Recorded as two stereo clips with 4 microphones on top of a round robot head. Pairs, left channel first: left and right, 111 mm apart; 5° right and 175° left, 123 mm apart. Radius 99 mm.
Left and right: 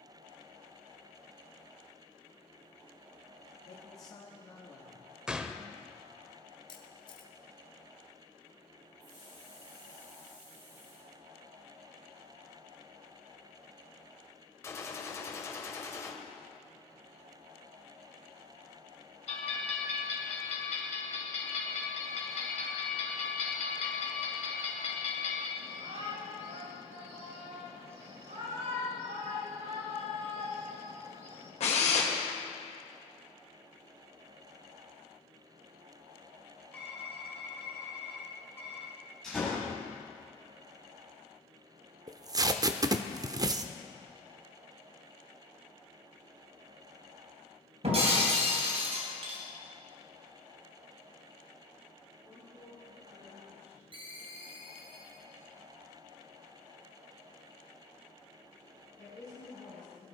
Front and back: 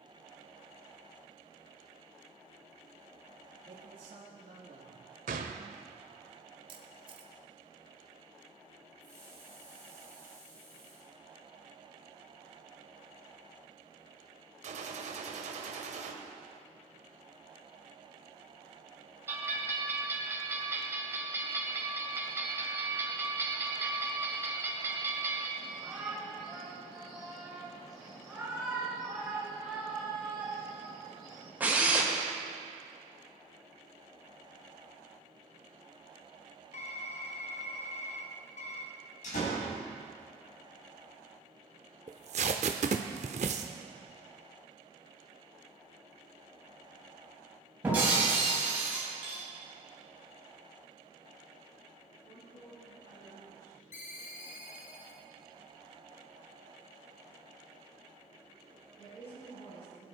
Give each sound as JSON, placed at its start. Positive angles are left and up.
{"t": 3.6, "sound": "a man speaking", "azimuth_deg": 140, "distance_m": 2.0}
{"t": 5.3, "sound": "a gunshot", "azimuth_deg": -170, "distance_m": 0.8}
{"t": 6.7, "sound": "a camera shutter", "azimuth_deg": 130, "distance_m": 2.0}
{"t": 9.0, "sound": "a hiss", "azimuth_deg": -85, "distance_m": 5.5}
{"t": 14.6, "sound": "a gunshot", "azimuth_deg": 155, "distance_m": 1.6}
{"t": 19.3, "sound": "a bell", "azimuth_deg": 105, "distance_m": 3.0}
{"t": 25.6, "sound": "a shout", "azimuth_deg": -100, "distance_m": 4.5}
{"t": 31.6, "sound": "a drill", "azimuth_deg": 100, "distance_m": 3.5}
{"t": 36.7, "sound": "typing on a keyboard", "azimuth_deg": 10, "distance_m": 1.4}
{"t": 39.2, "sound": "a door slam", "azimuth_deg": 5, "distance_m": 5.0}
{"t": 42.1, "sound": "tape being pulled", "azimuth_deg": -140, "distance_m": 0.5}
{"t": 47.8, "sound": "breaking glass", "azimuth_deg": -110, "distance_m": 3.5}
{"t": 52.2, "sound": "a woman speaking", "azimuth_deg": -40, "distance_m": 6.0}
{"t": 53.9, "sound": "a ringtone", "azimuth_deg": -35, "distance_m": 1.1}
{"t": 59.0, "sound": "a woman speaking", "azimuth_deg": 30, "distance_m": 4.5}